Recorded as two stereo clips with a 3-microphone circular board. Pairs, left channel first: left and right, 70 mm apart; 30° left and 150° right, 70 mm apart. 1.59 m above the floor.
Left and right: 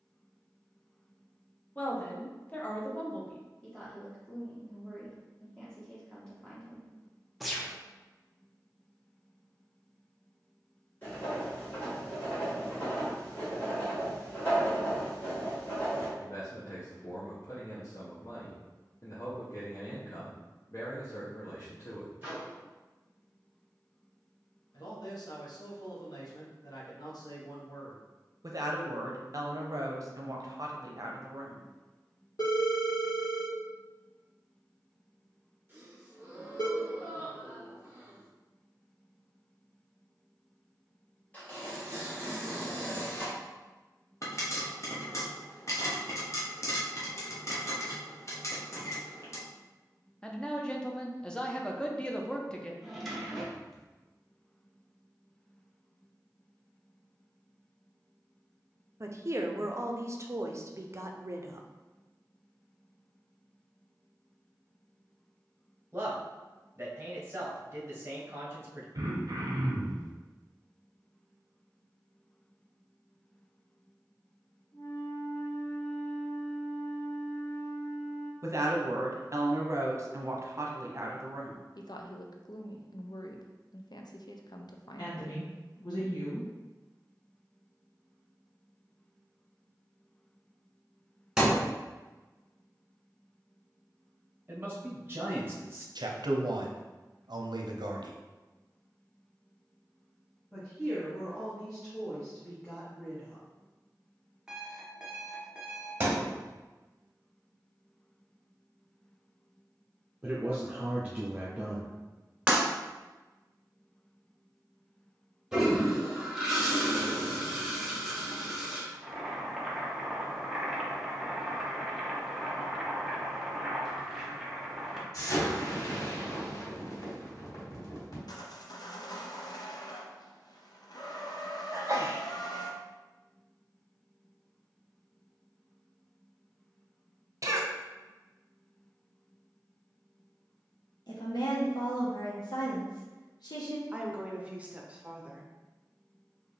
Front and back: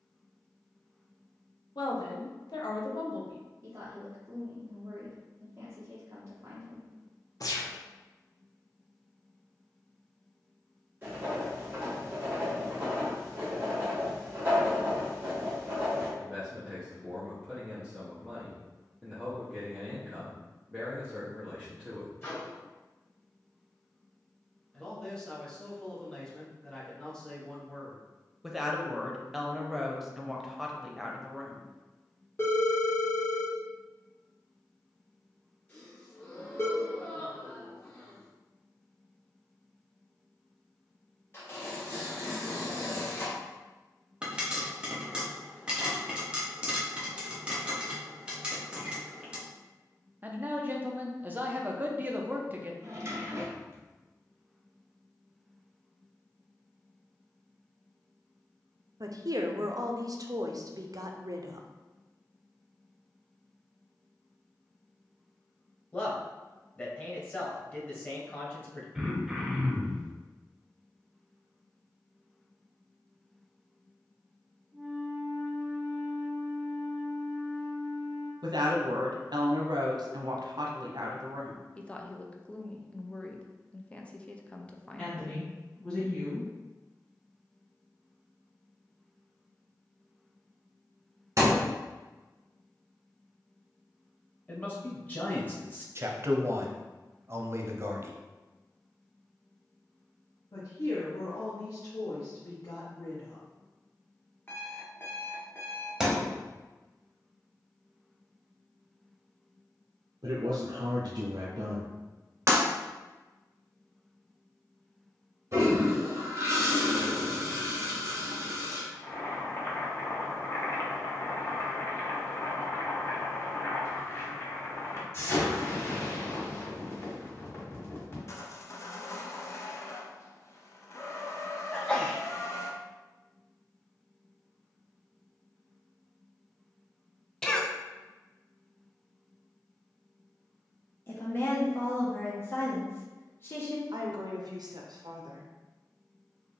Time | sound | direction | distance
1.8 | a woman speaking | 20° left | 0.9 m
3.6 | a woman speaking | 165° left | 0.9 m
7.4 | a gunshot | straight ahead | 0.7 m
11.0 | writing | 150° left | 1.8 m
16.2 | a man speaking | 130° left | 0.9 m
22.2 | a microwave | 25° right | 1.6 m
24.7 | a man speaking | 110° left | 1.2 m
28.4 | a woman speaking | 60° right | 0.8 m
32.4 | a phone ringing | 80° left | 1.4 m
35.7 | a gasp | 30° right | 1.9 m
41.3 | tearing paper | 40° left | 1.4 m
44.2 | a pop | 135° left | 0.9 m
50.2 | a man speaking | 160° left | 0.6 m
52.8 | a drawer | straight behind | 1.0 m
59.0 | a woman speaking | 130° right | 0.5 m
65.9 | a man speaking | 35° right | 1.2 m
69.0 | throat clearing | 65° right | 0.7 m
74.7 | a flute | 135° left | 1.1 m
78.4 | a woman speaking | 135° right | 0.8 m
81.8 | a woman speaking | 100° left | 0.5 m
85.0 | a woman speaking | 110° left | 1.0 m
91.4 | a thud | 175° right | 1.8 m
94.5 | a man speaking | 35° right | 1.2 m
96.0 | a man speaking | 100° right | 0.6 m
100.5 | a woman speaking | 10° left | 1.1 m
104.5 | an alarm clock | 15° right | 1.0 m
106.0 | a thud | 70° right | 1.1 m
110.2 | a man speaking | 160° right | 0.6 m
112.5 | breaking glass | 155° right | 1.6 m
115.5 | a toilet flushing | 170° right | 1.3 m
118.9 | boiling | 10° right | 0.8 m
125.1 | an explosion | 75° left | 1.8 m
128.3 | sawing | 75° left | 0.6 m
131.7 | a sneeze | 45° right | 1.1 m
137.4 | a cough | 50° right | 0.8 m
141.1 | a woman speaking | 85° left | 1.1 m
143.9 | a woman speaking | 160° right | 0.7 m